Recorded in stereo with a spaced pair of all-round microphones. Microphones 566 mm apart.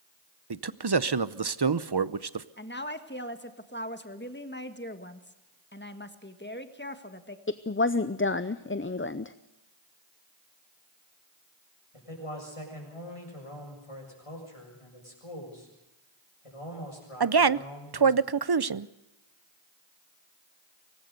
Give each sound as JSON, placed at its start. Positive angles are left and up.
{"t": 0.5, "sound": "a man speaking", "side_deg": -45, "distance_m": 0.7}
{"t": 2.6, "sound": "a woman speaking", "side_deg": 20, "distance_m": 1.6}
{"t": 7.5, "sound": "a woman speaking", "side_deg": 25, "distance_m": 0.5}
{"t": 11.9, "sound": "a man speaking", "side_deg": 75, "distance_m": 7.0}
{"t": 17.2, "sound": "a woman speaking", "side_deg": -45, "distance_m": 0.6}